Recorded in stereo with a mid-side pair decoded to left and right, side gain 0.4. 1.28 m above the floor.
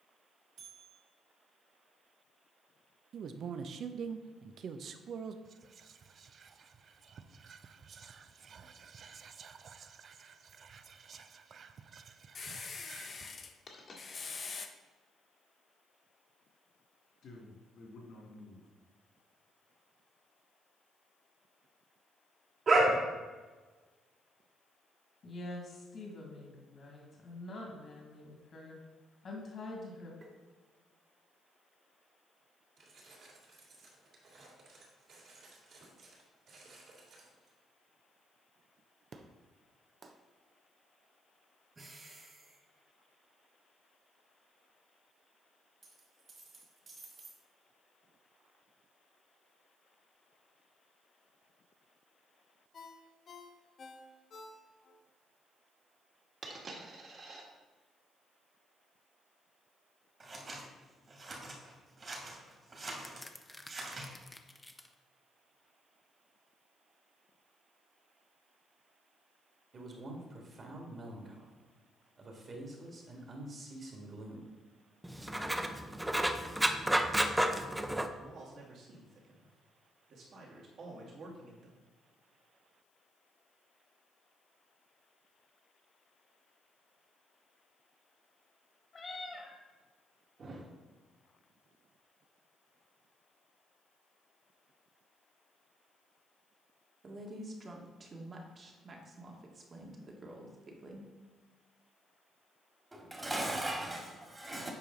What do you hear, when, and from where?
0.6 s a bell: 70° right, 3 m
3.1 s a man speaking: 65° right, 0.7 m
5.5 s whispering: 55° right, 0.6 m
12.3 s a squeak: 45° left, 0.8 m
13.7 s a dropped coin: 50° left, 1.7 m
17.2 s a man speaking: 70° left, 3 m
22.7 s a dog barking: 50° right, 2.0 m
25.2 s a woman speaking: 55° left, 2 m
30.2 s tapping: 35° right, 1.9 m
32.8 s keys jangling: 65° right, 3 m
39.1 s an explosion: 55° right, 0.8 m
41.8 s breathing: 30° right, 2 m
45.8 s a dropped coin: 45° right, 3 m
52.7 s a ringtone: 50° left, 1.1 m
56.4 s a dropped coin: 50° right, 1.8 m
60.2 s scissors: 40° right, 2 m
63.0 s a crack: 10° left, 0.7 m
69.7 s a man speaking: 50° right, 2 m
75.0 s writing: 10° right, 0.7 m
78.2 s a man speaking: 65° right, 2.5 m
88.9 s a cat meowing: 45° left, 1.8 m
90.4 s a thud: 50° right, 1.7 m
97.0 s a woman speaking: 45° right, 1.8 m
102.9 s dishes clattering: 20° right, 1.8 m